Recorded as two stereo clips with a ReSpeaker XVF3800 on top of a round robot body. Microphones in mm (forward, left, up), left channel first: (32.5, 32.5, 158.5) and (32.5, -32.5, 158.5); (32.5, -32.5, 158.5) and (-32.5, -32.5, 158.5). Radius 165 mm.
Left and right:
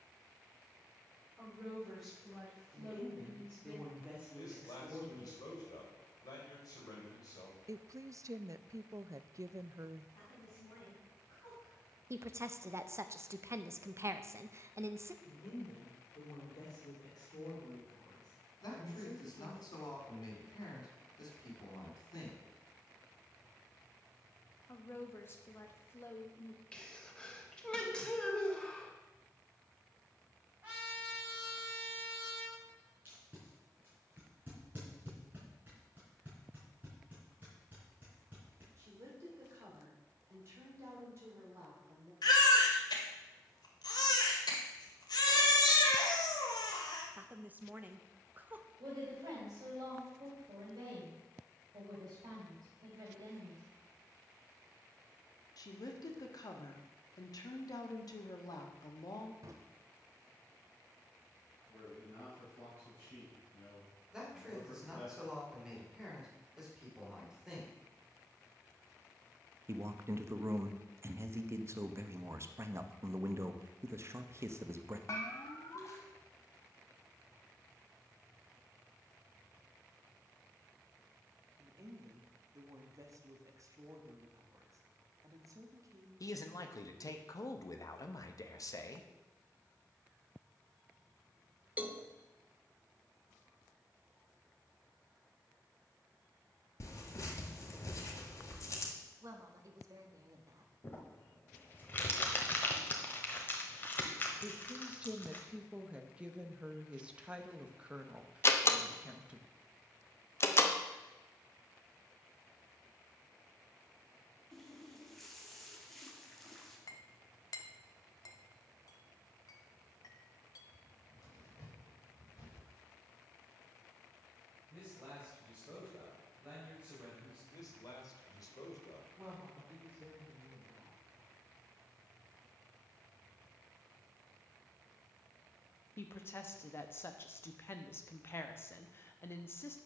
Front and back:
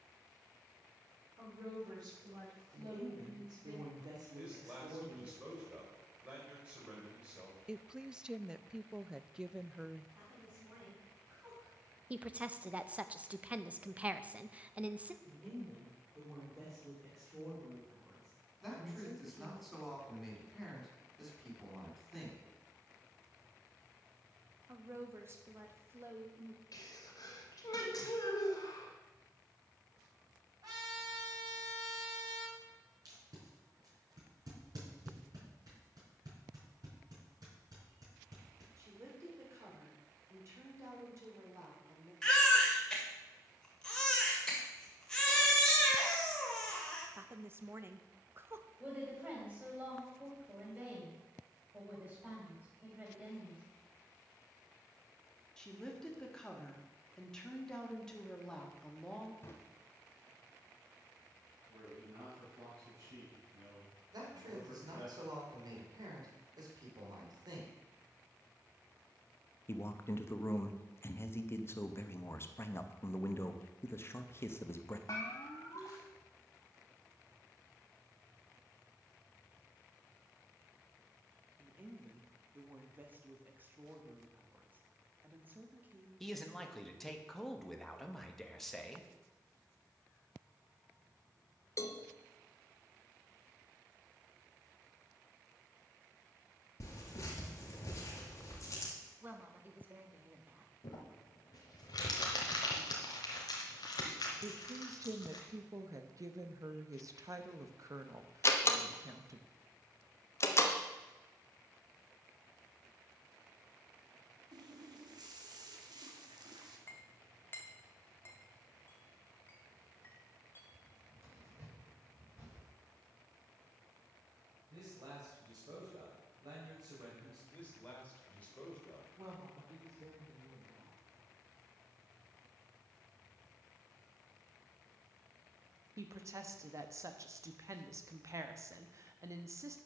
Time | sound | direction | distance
1.4 | a woman speaking | 175° right | 4 m
2.7 | a woman speaking | 165° right | 2.5 m
4.3 | a man speaking | 115° left | 4.5 m
7.7 | a woman speaking | 105° right | 0.6 m
10.2 | a woman speaking | 115° left | 5.5 m
12.1 | a woman speaking | 115° right | 0.9 m
15.2 | a woman speaking | 105° left | 3 m
18.6 | a man speaking | 90° left | 3 m
24.7 | a woman speaking | 135° left | 1.8 m
26.7 | a sneeze | 15° left | 2.5 m
30.6 | a trumpet | 160° right | 5 m
33.0 | tape being pulled | 155° right | 3.5 m
38.8 | a woman speaking | 140° right | 3.5 m
42.2 | a baby crying | 80° left | 1.8 m
47.1 | a woman speaking | 140° right | 0.9 m
48.8 | a woman speaking | 115° right | 4 m
55.6 | a woman speaking | 80° left | 1.8 m
59.4 | a drawer | 55° right | 0.9 m
61.7 | a man speaking | 150° left | 6 m
64.1 | a man speaking | 170° right | 3 m
69.7 | a man speaking | 50° right | 1.1 m
75.1 | a bell | 55° left | 0.7 m
81.6 | a woman speaking | 120° right | 1.7 m
86.2 | a man speaking | 85° left | 1.3 m
91.8 | a cowbell | 30° right | 1.1 m
96.8 | tearing paper | 50° left | 1.7 m
99.2 | a woman speaking | 120° right | 1.6 m
100.8 | crumpling | 30° left | 1.1 m
104.4 | a woman speaking | 160° right | 1.2 m
108.4 | a door slam | 45° left | 1.1 m
114.5 | a running tap | 175° left | 1.3 m
116.9 | a clink | 60° left | 0.9 m
120.7 | a cupboard door | 125° left | 4.5 m
124.7 | a man speaking | 160° right | 4 m
127.5 | a man speaking | 70° left | 2 m
129.2 | a woman speaking | 150° right | 1.8 m
136.0 | a woman speaking | 140° left | 1.1 m